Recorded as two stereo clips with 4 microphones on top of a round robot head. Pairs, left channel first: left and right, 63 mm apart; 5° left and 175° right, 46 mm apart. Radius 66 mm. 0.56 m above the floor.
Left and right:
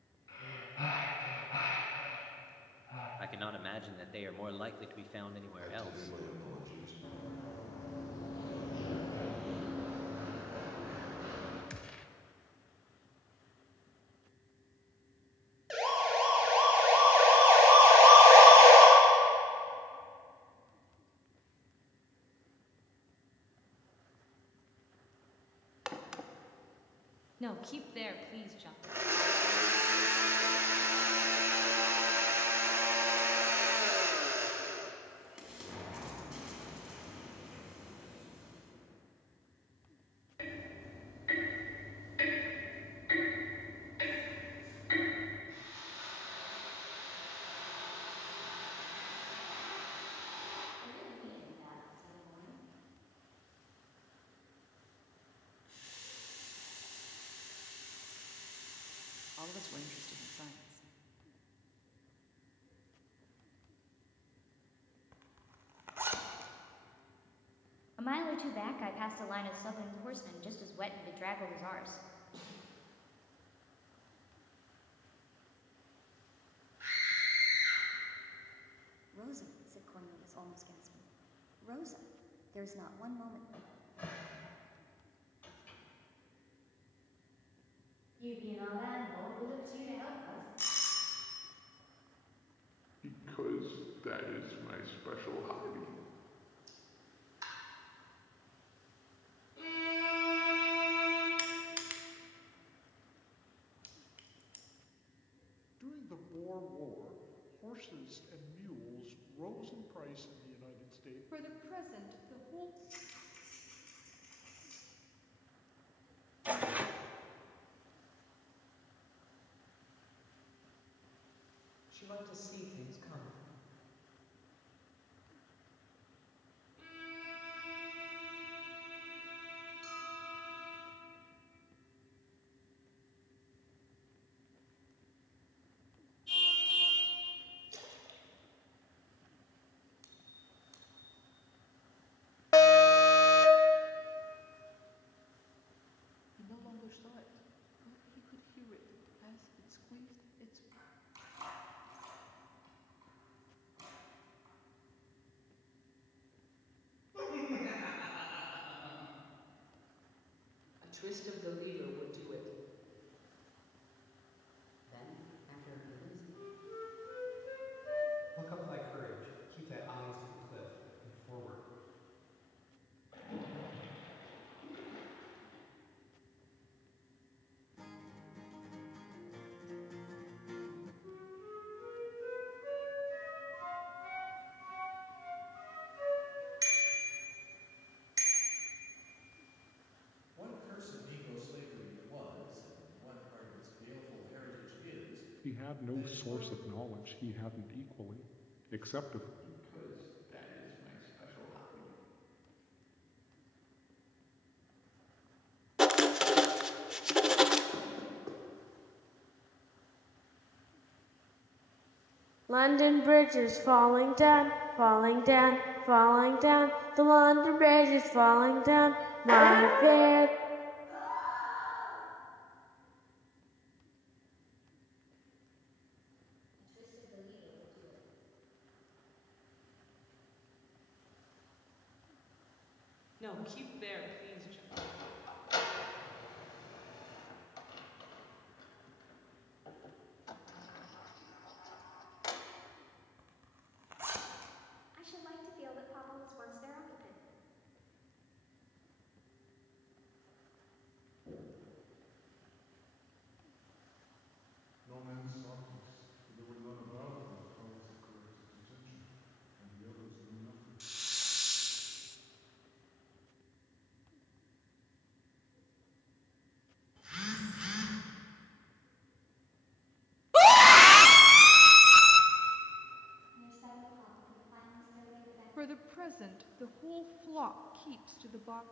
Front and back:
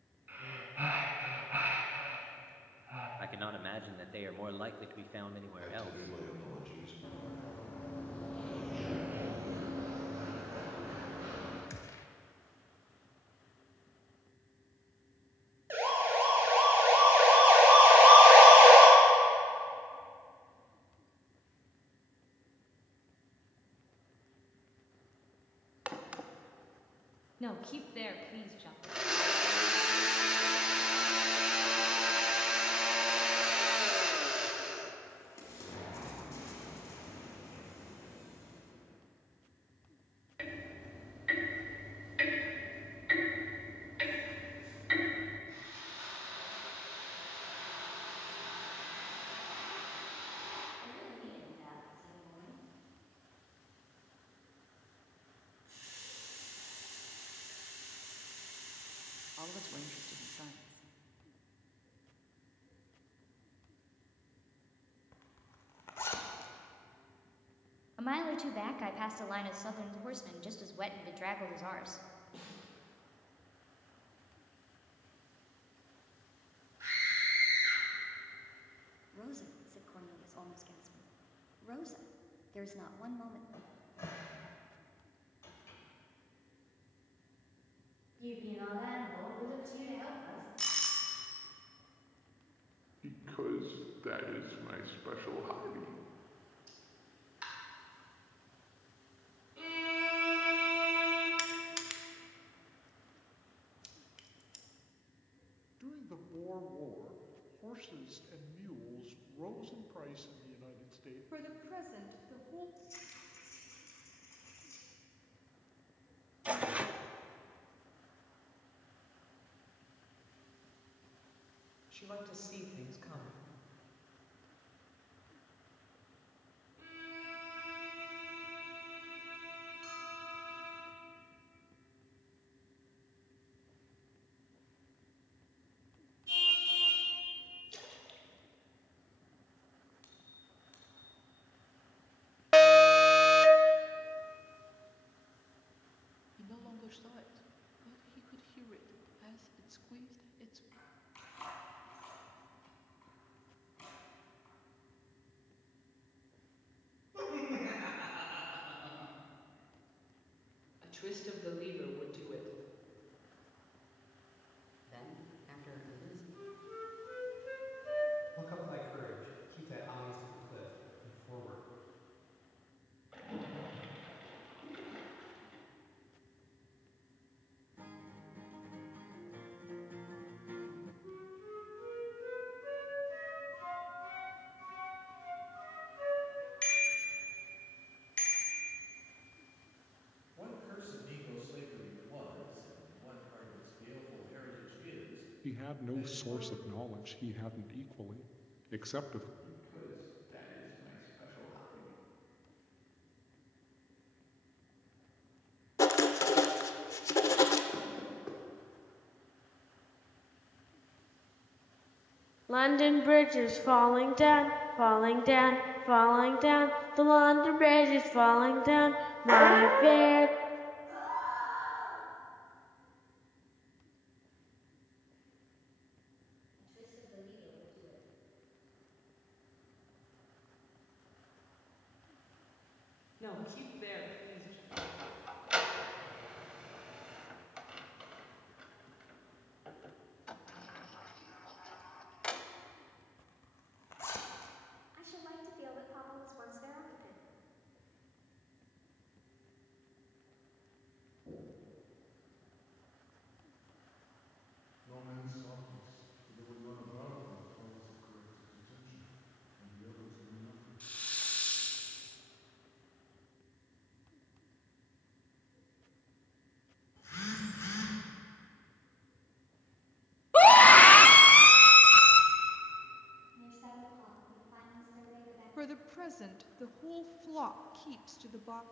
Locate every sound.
0.3 s breathing: 135° left, 1.6 m
3.2 s a man speaking: 170° right, 0.7 m
5.6 s a man speaking: 75° right, 2.5 m
7.0 s running footsteps: 50° left, 3 m; by 11.6 s 150° right, 3.5 m
11.7 s a gunshot: 15° left, 0.6 m
15.7 s a siren: 170° right, 2.5 m; by 18.9 s 125° right, 3 m
25.9 s a crack: 160° right, 0.9 m
27.4 s a woman speaking: 10° right, 1.1 m
28.8 s a blender: 110° right, 1.2 m
35.0 s an explosion: 10° right, 3 m
40.4 s ticking: 115° left, 2.5 m
45.5 s sawing: 145° right, 4.5 m
50.8 s a woman speaking: 80° right, 4.5 m
55.6 s a running tap: 165° left, 5 m
59.4 s a woman speaking: 155° right, 0.8 m
65.1 s a zipper: 40° right, 1.0 m
68.0 s a woman speaking: 125° left, 1.2 m
72.3 s a snare drum: 100° right, 4 m
76.8 s a scream: 150° right, 5.5 m
79.1 s a woman speaking: 75° right, 1.1 m
83.5 s a cupboard door: 25° left, 2.0 m
88.2 s a woman speaking: 150° right, 3.5 m
90.6 s a doorbell: 65° left, 2 m
93.0 s a man speaking: 145° left, 1.5 m
96.7 s a pop: 115° right, 2 m
99.6 s a violin: 130° left, 5 m
101.4 s crushing: 115° right, 1.3 m
105.8 s a man speaking: 145° left, 1.1 m
111.3 s a woman speaking: 150° right, 1.5 m
112.8 s scissors: 15° left, 4 m
116.5 s tearing paper: 140° right, 0.6 m
121.9 s a woman speaking: 80° left, 2.5 m
126.8 s a violin: 160° right, 2 m
129.8 s a bell: 95° right, 3 m
136.3 s a car horn: 175° left, 5 m
137.7 s a splash: 75° right, 1.5 m
140.0 s a squeak: 55° right, 1.2 m
142.5 s an alarm: 95° left, 0.8 m
146.4 s a woman speaking: 90° left, 1.2 m
150.7 s keys jangling: 70° right, 4.5 m
157.1 s laughter: 160° left, 3.5 m
160.8 s a woman speaking: 75° right, 2 m
164.9 s a man speaking: 95° left, 2.5 m
166.3 s a flute: 100° left, 2 m
168.4 s a man speaking: 35° left, 3.5 m
173.1 s a splash: 105° left, 2.5 m
177.8 s a guitar: 175° right, 0.7 m
181.0 s a flute: 155° right, 5.5 m
186.6 s a bicycle bell: 65° right, 2 m
190.4 s a man speaking: 125° right, 3 m
195.4 s a man speaking: 85° left, 0.8 m
199.4 s a man speaking: 25° left, 4.5 m
205.8 s writing: 10° right, 0.6 m
207.7 s knocking: 105° right, 1.8 m
212.5 s singing: 70° right, 0.5 m
219.3 s a squeak: 155° left, 0.6 m
220.9 s a scream: 165° left, 5 m
226.6 s a woman speaking: 100° right, 2.5 m
233.2 s a woman speaking: 10° left, 2 m
234.7 s a sliding door: 110° left, 1.0 m
240.3 s a sliding door: 70° left, 0.6 m
243.2 s a zipper: 40° right, 1.0 m
244.9 s a woman speaking: 160° right, 2 m
251.3 s knocking: 165° right, 4 m
254.8 s a man speaking: 35° right, 2.5 m
260.8 s a hiss: 10° right, 0.8 m
267.0 s a phone buzzing: 15° right, 1.6 m
270.3 s a scream: straight ahead, 0.9 m
273.4 s a woman speaking: 140° right, 4 m
275.6 s a woman speaking: 85° right, 0.6 m